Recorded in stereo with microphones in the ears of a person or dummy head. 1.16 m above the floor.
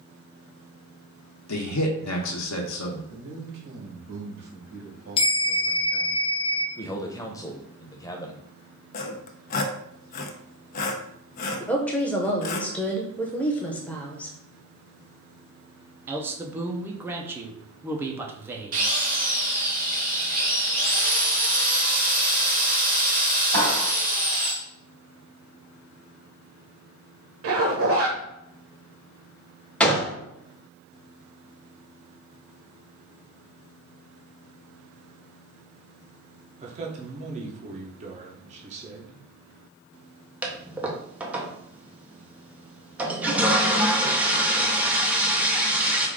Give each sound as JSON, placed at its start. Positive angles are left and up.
{"t": 1.5, "sound": "a man speaking", "side_deg": 80, "distance_m": 0.9}
{"t": 3.1, "sound": "a man speaking", "side_deg": -65, "distance_m": 2.0}
{"t": 5.2, "sound": "a bell", "side_deg": 30, "distance_m": 0.8}
{"t": 6.8, "sound": "a man speaking", "side_deg": 15, "distance_m": 0.6}
{"t": 8.9, "sound": "sawing", "side_deg": 45, "distance_m": 0.7}
{"t": 11.6, "sound": "a woman speaking", "side_deg": 5, "distance_m": 0.7}
{"t": 16.1, "sound": "a man speaking", "side_deg": -10, "distance_m": 0.6}
{"t": 18.7, "sound": "a drill", "side_deg": -40, "distance_m": 0.6}
{"t": 23.5, "sound": "a clap", "side_deg": -70, "distance_m": 2.5}
{"t": 27.4, "sound": "a zipper", "side_deg": -60, "distance_m": 1.0}
{"t": 29.8, "sound": "a gunshot", "side_deg": 5, "distance_m": 1.0}
{"t": 36.6, "sound": "a man speaking", "side_deg": -30, "distance_m": 0.8}
{"t": 40.4, "sound": "a toilet flushing", "side_deg": -5, "distance_m": 0.8}